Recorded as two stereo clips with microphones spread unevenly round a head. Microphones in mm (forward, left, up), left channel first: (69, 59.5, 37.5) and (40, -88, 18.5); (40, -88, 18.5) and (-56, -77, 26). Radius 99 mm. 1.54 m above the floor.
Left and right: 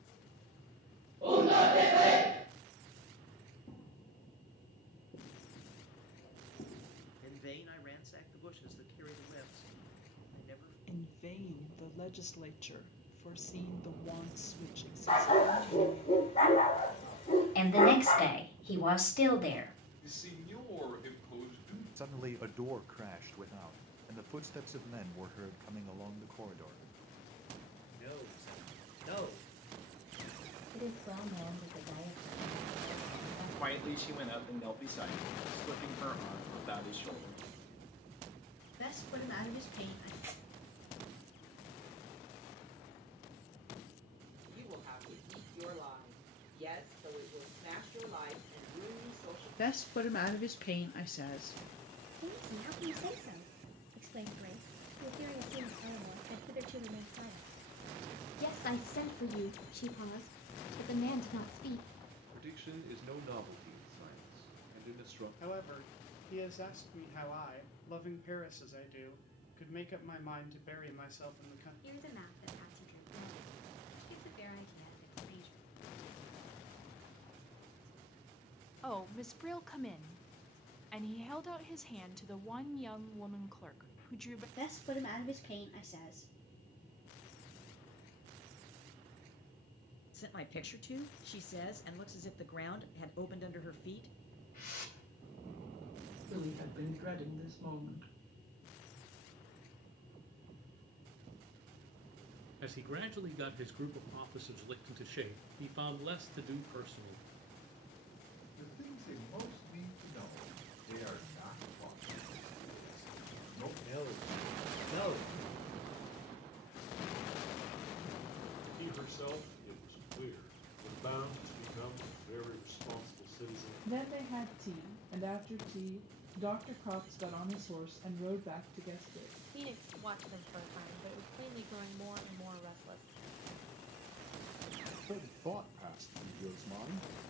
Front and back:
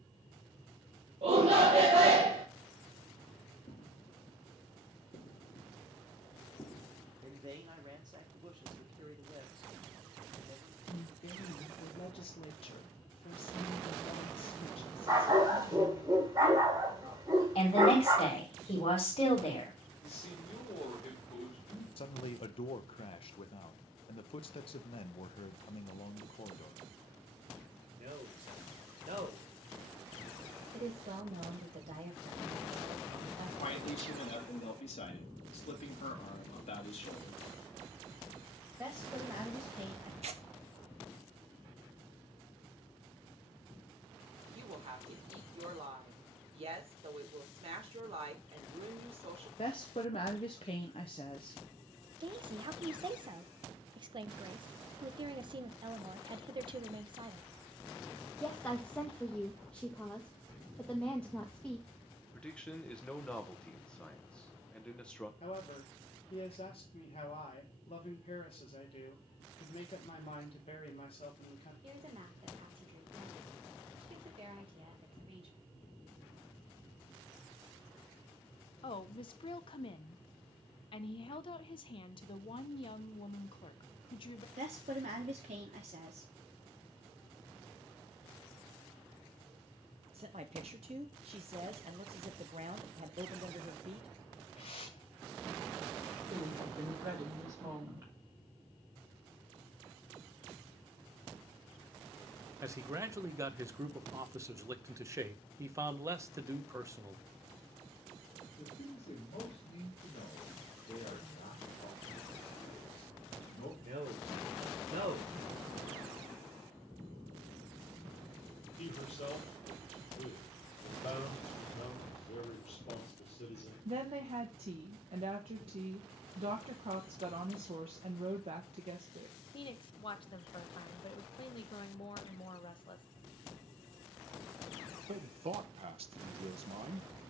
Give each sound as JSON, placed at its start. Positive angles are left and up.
{"t": 1.2, "sound": "a shout", "azimuth_deg": -170, "distance_m": 1.2}
{"t": 3.7, "sound": "footsteps", "azimuth_deg": 30, "distance_m": 4.0}
{"t": 7.2, "sound": "a man speaking", "azimuth_deg": 105, "distance_m": 1.1}
{"t": 10.9, "sound": "a woman speaking", "azimuth_deg": 35, "distance_m": 0.9}
{"t": 15.1, "sound": "a dog barking", "azimuth_deg": 120, "distance_m": 1.6}
{"t": 17.6, "sound": "a woman speaking", "azimuth_deg": 55, "distance_m": 4.0}
{"t": 20.0, "sound": "a man speaking", "azimuth_deg": 25, "distance_m": 4.0}
{"t": 22.0, "sound": "a man speaking", "azimuth_deg": -25, "distance_m": 0.8}
{"t": 27.9, "sound": "a man speaking", "azimuth_deg": 130, "distance_m": 1.3}
{"t": 30.7, "sound": "a woman speaking", "azimuth_deg": -175, "distance_m": 2.0}
{"t": 33.6, "sound": "a man speaking", "azimuth_deg": 0, "distance_m": 2.0}
{"t": 38.8, "sound": "a woman speaking", "azimuth_deg": 90, "distance_m": 1.6}
{"t": 40.2, "sound": "tearing paper", "azimuth_deg": 180, "distance_m": 0.8}
{"t": 44.5, "sound": "a woman speaking", "azimuth_deg": -165, "distance_m": 2.5}
{"t": 49.6, "sound": "a woman speaking", "azimuth_deg": 60, "distance_m": 0.6}
{"t": 52.2, "sound": "a woman speaking", "azimuth_deg": -155, "distance_m": 1.1}
{"t": 58.4, "sound": "a woman speaking", "azimuth_deg": 80, "distance_m": 1.1}
{"t": 62.3, "sound": "a man speaking", "azimuth_deg": -85, "distance_m": 1.2}
{"t": 65.4, "sound": "a man speaking", "azimuth_deg": 40, "distance_m": 1.9}
{"t": 71.8, "sound": "a woman speaking", "azimuth_deg": 115, "distance_m": 1.3}
{"t": 78.8, "sound": "a woman speaking", "azimuth_deg": 0, "distance_m": 0.6}
{"t": 84.6, "sound": "a woman speaking", "azimuth_deg": 145, "distance_m": 1.1}
{"t": 90.1, "sound": "a man speaking", "azimuth_deg": 115, "distance_m": 0.5}
{"t": 94.5, "sound": "a whoosh", "azimuth_deg": 55, "distance_m": 3.0}
{"t": 96.3, "sound": "a woman speaking", "azimuth_deg": -135, "distance_m": 3.5}
{"t": 102.6, "sound": "a man speaking", "azimuth_deg": -130, "distance_m": 1.2}
{"t": 108.6, "sound": "a man speaking", "azimuth_deg": 35, "distance_m": 3.0}
{"t": 113.8, "sound": "a man speaking", "azimuth_deg": 140, "distance_m": 1.2}
{"t": 118.8, "sound": "a man speaking", "azimuth_deg": 15, "distance_m": 4.0}
{"t": 123.8, "sound": "a woman speaking", "azimuth_deg": -170, "distance_m": 1.1}
{"t": 129.5, "sound": "a woman speaking", "azimuth_deg": -45, "distance_m": 1.1}
{"t": 135.1, "sound": "a man speaking", "azimuth_deg": -175, "distance_m": 1.0}